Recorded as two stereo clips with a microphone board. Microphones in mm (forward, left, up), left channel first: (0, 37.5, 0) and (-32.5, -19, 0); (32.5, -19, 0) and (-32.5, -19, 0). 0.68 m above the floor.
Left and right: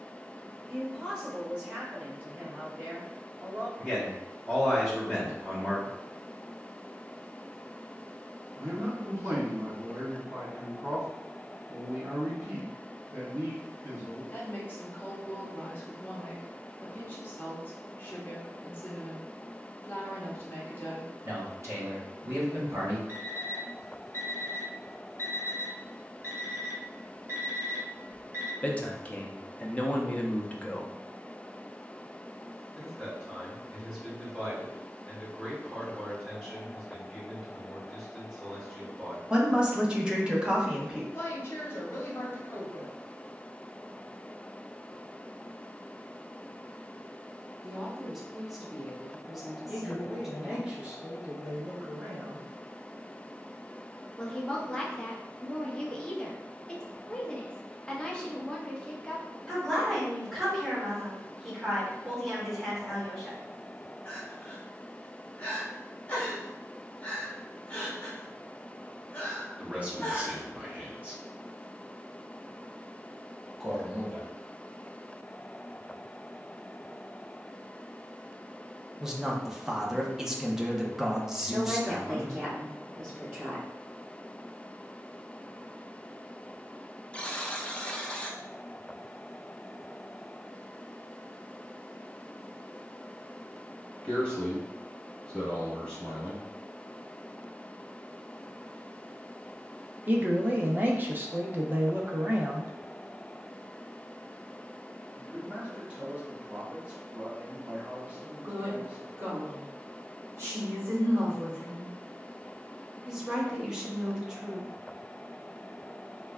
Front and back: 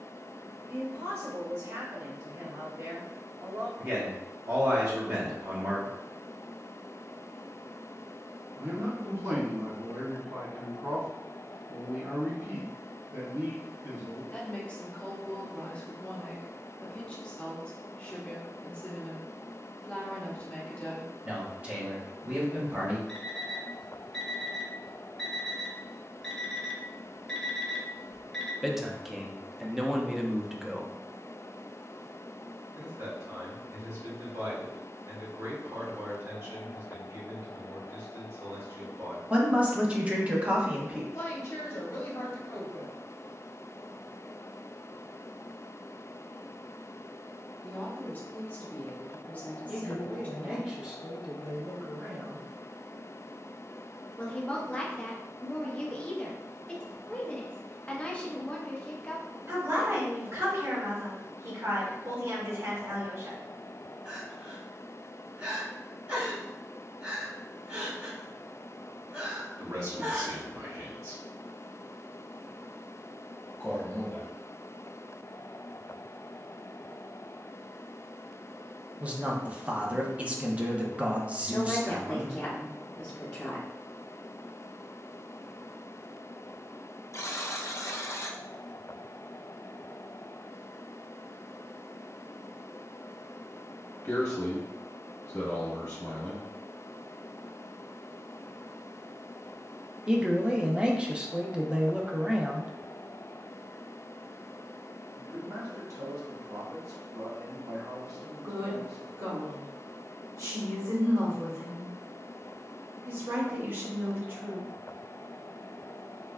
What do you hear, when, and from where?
0.7 s a woman speaking: 150° left, 1.8 m; by 3.7 s 160° right, 2 m
3.8 s a man speaking: 155° left, 1.0 m
8.6 s a man speaking: 150° right, 2.0 m
14.3 s a woman speaking: 50° left, 1.0 m
21.2 s a man speaking: 125° right, 1.3 m
23.1 s an alarm clock: 80° right, 0.9 m
28.6 s a man speaking: 100° left, 0.5 m
32.8 s a man speaking: 160° left, 1.9 m
39.3 s a woman speaking: 170° right, 0.7 m
41.1 s a woman speaking: 25° left, 1.0 m
47.6 s a woman speaking: 35° right, 1.1 m
49.7 s a man speaking: 150° right, 1.0 m
54.2 s a woman speaking: 20° left, 0.7 m
59.5 s a woman speaking: 150° left, 1.9 m
64.0 s crying: 125° left, 1.0 m
69.6 s a man speaking: 175° left, 1.5 m
73.6 s a man speaking: 25° right, 1.2 m
79.0 s a man speaking: 170° left, 0.5 m
81.5 s a woman speaking: 50° right, 0.9 m
87.1 s a buzzer: 5° right, 0.5 m
94.0 s a man speaking: 15° right, 1.1 m
100.1 s a man speaking: 120° right, 0.5 m
105.2 s a man speaking: 175° left, 1.2 m
108.4 s a woman speaking: 165° right, 1.8 m
113.1 s a woman speaking: 165° left, 0.9 m